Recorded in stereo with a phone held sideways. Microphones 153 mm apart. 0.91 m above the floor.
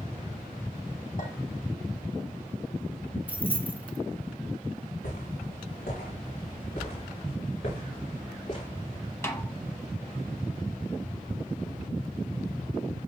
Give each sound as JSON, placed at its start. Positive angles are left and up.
{"t": 1.2, "sound": "a clink", "side_deg": 65, "distance_m": 3.0}
{"t": 3.3, "sound": "keys jangling", "side_deg": -10, "distance_m": 1.0}
{"t": 5.0, "sound": "footsteps", "side_deg": 70, "distance_m": 4.5}
{"t": 9.2, "sound": "a snare drum", "side_deg": 15, "distance_m": 0.9}